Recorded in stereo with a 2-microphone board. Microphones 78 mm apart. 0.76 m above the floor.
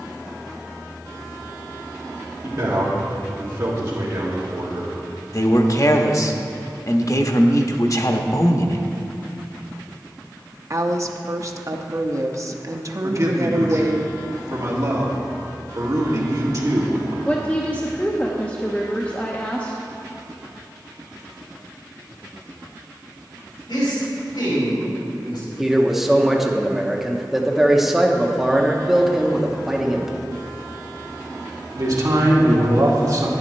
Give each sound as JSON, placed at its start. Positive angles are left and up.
{"t": 2.4, "sound": "a man speaking", "side_deg": -40, "distance_m": 1.7}
{"t": 5.3, "sound": "a man speaking", "side_deg": 45, "distance_m": 0.9}
{"t": 10.7, "sound": "a woman speaking", "side_deg": -45, "distance_m": 0.8}
{"t": 13.0, "sound": "a man speaking", "side_deg": -45, "distance_m": 1.7}
{"t": 17.2, "sound": "a woman speaking", "side_deg": 20, "distance_m": 0.8}
{"t": 23.7, "sound": "a man speaking", "side_deg": 75, "distance_m": 4.0}
{"t": 25.6, "sound": "a man speaking", "side_deg": -5, "distance_m": 1.0}
{"t": 31.8, "sound": "a man speaking", "side_deg": -55, "distance_m": 2.5}